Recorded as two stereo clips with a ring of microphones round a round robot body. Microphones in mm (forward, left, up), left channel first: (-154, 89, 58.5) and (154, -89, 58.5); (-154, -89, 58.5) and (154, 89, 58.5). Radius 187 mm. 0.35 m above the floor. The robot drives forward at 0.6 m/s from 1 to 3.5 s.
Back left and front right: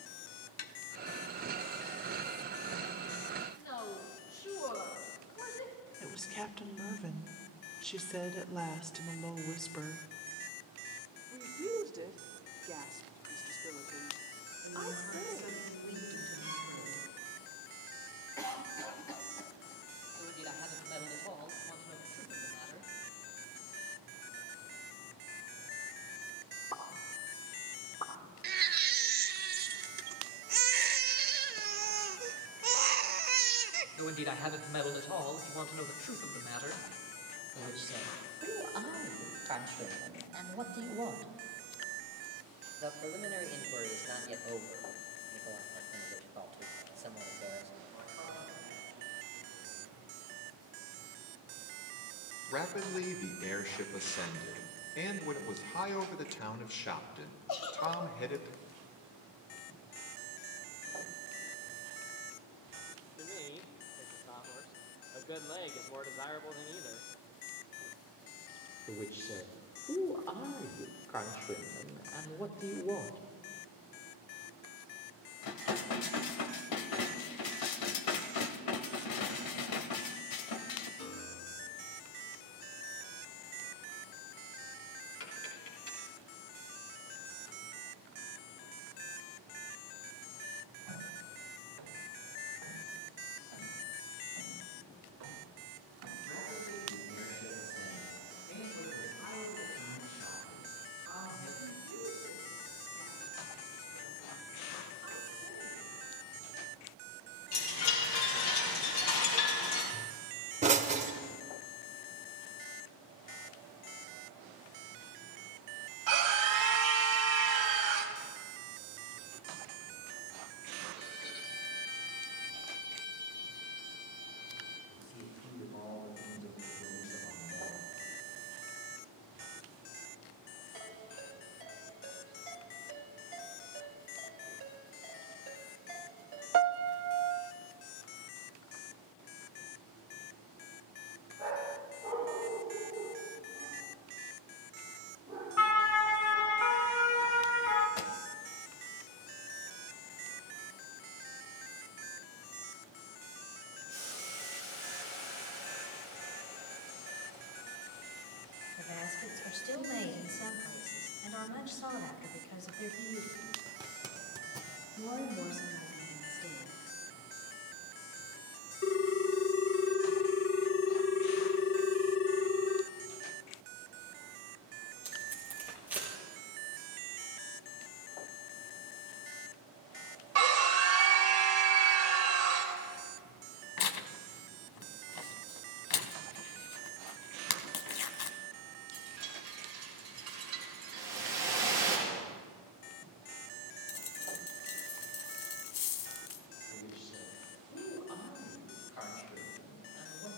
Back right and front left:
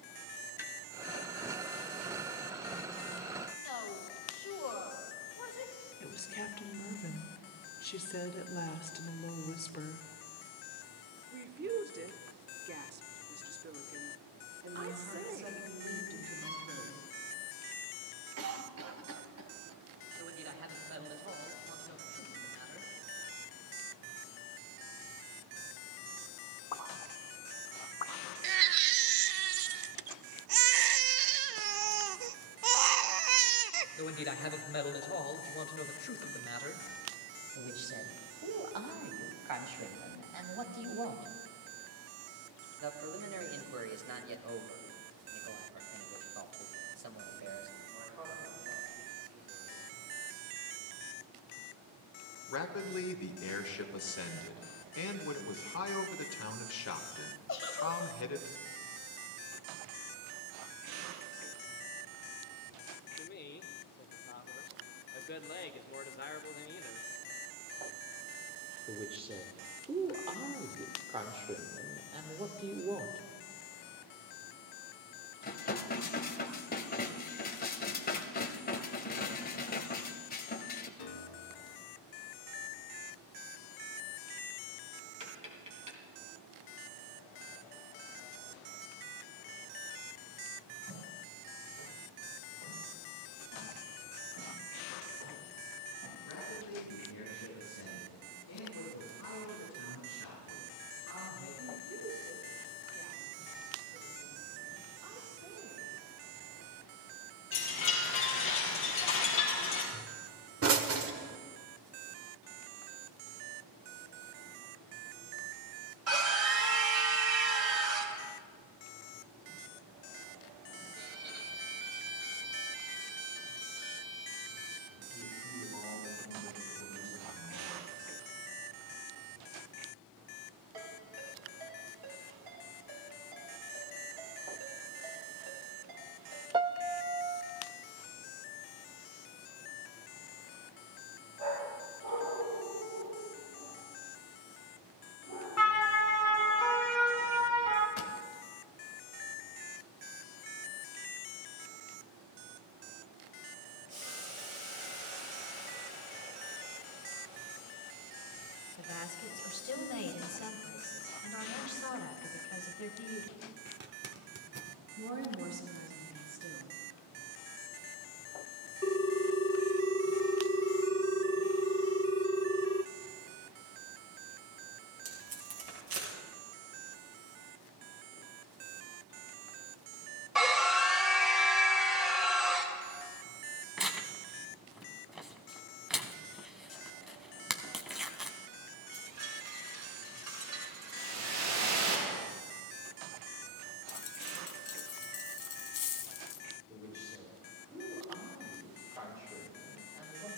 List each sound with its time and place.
0.6 s tapping: 115° left, 0.8 m
3.6 s a woman speaking: 165° right, 2 m
6.0 s a woman speaking: 125° right, 1.0 m
11.3 s a woman speaking: 40° left, 0.9 m
14.6 s a woman speaking: 15° right, 5.5 m
16.4 s a violin: 110° left, 5.5 m
18.4 s a cough: 70° left, 2 m
20.2 s a man speaking: 80° left, 3 m
26.7 s a pop: 135° right, 1.7 m
28.4 s a baby crying: 30° left, 0.6 m
34.0 s a man speaking: 155° left, 1.7 m
37.5 s a man speaking: 45° left, 2.5 m
42.8 s a man speaking: 40° left, 2 m
47.9 s a man speaking: straight ahead, 5.5 m
52.5 s a man speaking: 165° right, 1.7 m
57.5 s a giggle: 160° left, 1.6 m
63.2 s a man speaking: 145° right, 1.1 m
68.9 s a man speaking: 80° left, 1.4 m
75.4 s dishes clattering: 150° left, 1.4 m
81.0 s a piano: 170° right, 2.5 m
85.2 s tapping: 100° left, 3.5 m
90.9 s footsteps: 20° right, 6.5 m; by 96.1 s 5° left, 13 m
96.2 s a man speaking: 175° right, 7 m
101.6 s a woman speaking: straight ahead, 5.5 m
107.5 s a chime: 155° left, 5 m
109.9 s a pop: 30° left, 1.6 m
116.1 s a scream: 10° right, 3 m
121.0 s a violin: 90° left, 2.5 m
124.9 s a man speaking: 160° right, 3 m
130.7 s a ringtone: 10° left, 6.5 m
136.5 s a piano: 45° right, 0.7 m
141.4 s a dog barking: 50° left, 6.5 m
145.6 s a siren: 175° right, 2.5 m; by 147.9 s 95° left, 3 m
148.0 s a pop: 155° left, 0.7 m
153.9 s boiling: 100° left, 7 m
158.8 s a woman speaking: 170° left, 2.5 m
163.7 s a zipper: 40° left, 1.4 m
165.0 s a woman speaking: 75° left, 5.5 m
168.8 s a ringtone: 145° left, 0.7 m
175.1 s tape being pulled: 55° left, 5.5 m
180.3 s a scream: 60° right, 2 m
183.8 s tearing paper: 120° left, 1.1 m
188.9 s a chime: 10° right, 4.5 m
191.0 s a whoosh: 50° left, 6 m
193.9 s a dropped coin: 170° left, 0.9 m
196.7 s a man speaking: 110° left, 9.5 m